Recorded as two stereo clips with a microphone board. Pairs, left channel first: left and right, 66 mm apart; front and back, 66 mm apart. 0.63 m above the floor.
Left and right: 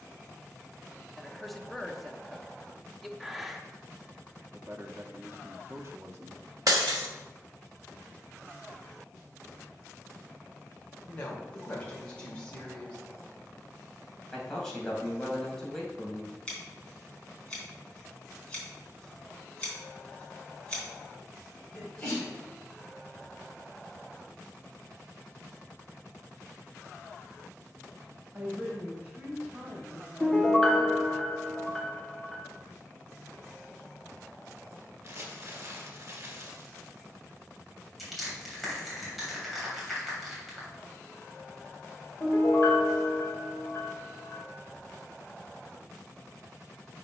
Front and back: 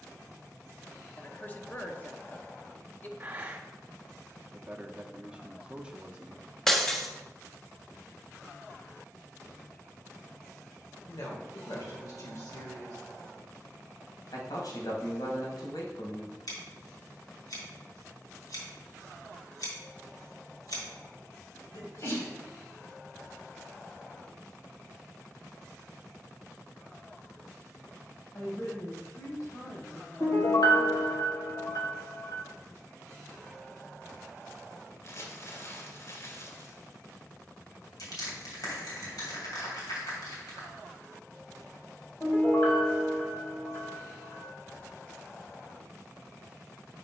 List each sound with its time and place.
1.2 s a man speaking: 5° left, 0.8 m
3.2 s breathing: 170° right, 0.8 m
4.5 s a man speaking: 110° right, 0.8 m
6.7 s breaking glass: 85° right, 1.1 m
11.1 s a woman speaking: 25° left, 2 m
14.3 s a man speaking: 5° left, 3 m
16.5 s scissors: 15° left, 3.5 m
21.7 s a sneeze: 15° left, 3 m
28.3 s a woman speaking: 30° right, 3 m
30.2 s a piano: 15° left, 1.1 m
35.0 s crumpling: 40° right, 2 m
38.0 s crushing: straight ahead, 3 m
42.2 s a piano: 45° left, 2 m